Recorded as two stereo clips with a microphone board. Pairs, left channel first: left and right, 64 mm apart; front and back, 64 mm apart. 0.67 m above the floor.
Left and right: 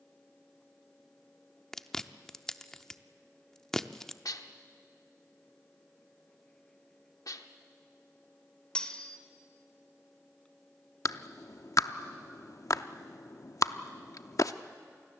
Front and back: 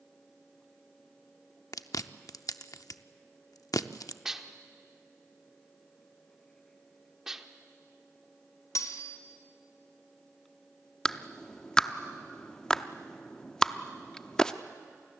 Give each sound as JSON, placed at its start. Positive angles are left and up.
{"t": 1.7, "sound": "chewing", "azimuth_deg": 10, "distance_m": 0.6}
{"t": 4.2, "sound": "dishes clattering", "azimuth_deg": 100, "distance_m": 1.0}
{"t": 8.8, "sound": "cutlery clinking", "azimuth_deg": 15, "distance_m": 1.5}
{"t": 11.1, "sound": "a clap", "azimuth_deg": 75, "distance_m": 0.6}